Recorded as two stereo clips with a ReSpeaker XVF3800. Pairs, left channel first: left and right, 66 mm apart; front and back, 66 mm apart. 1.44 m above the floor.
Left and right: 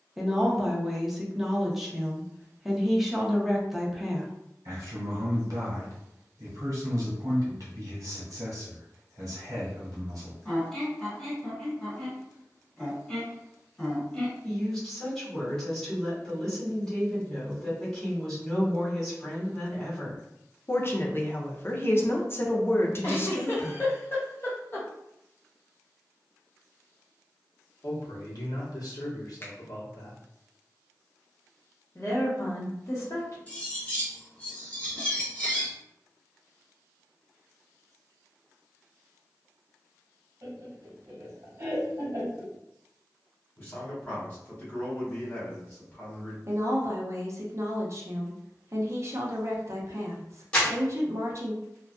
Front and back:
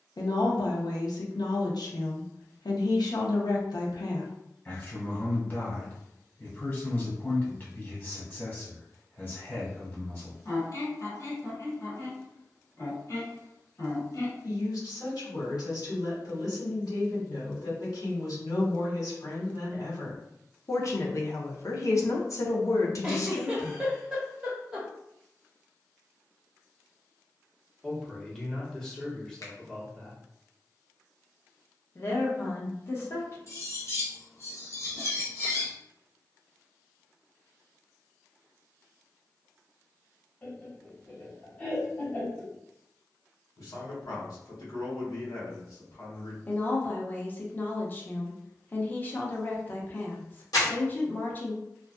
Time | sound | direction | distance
0.2 | a woman speaking | 5° right | 0.7 m
4.7 | a man speaking | 60° right | 1.3 m
10.4 | a squeak | 10° left | 1.9 m
14.4 | a woman speaking | 5° left | 1.5 m
20.7 | a woman speaking | 35° left | 0.5 m
23.0 | a giggle | 110° left | 1.1 m
27.8 | a man speaking | 80° left | 0.9 m
29.4 | a finger snap | 35° left | 0.6 m
31.9 | a woman speaking | 45° left | 1.1 m
33.5 | cutlery clinking | 25° left | 0.9 m
40.4 | laughter | 60° right | 1.3 m
43.6 | a man speaking | 30° left | 1.4 m
46.5 | a woman speaking | 60° right | 0.6 m
50.5 | crumpling | 20° left | 1.4 m